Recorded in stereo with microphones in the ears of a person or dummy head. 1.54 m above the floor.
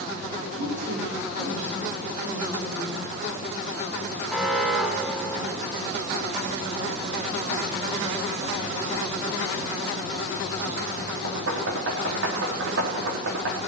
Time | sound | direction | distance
0.6 | a woman speaking | 85° right | 6 m
4.3 | an alarm | 5° right (ahead or behind) | 4.5 m
11.2 | knocking | 80° right | 3.5 m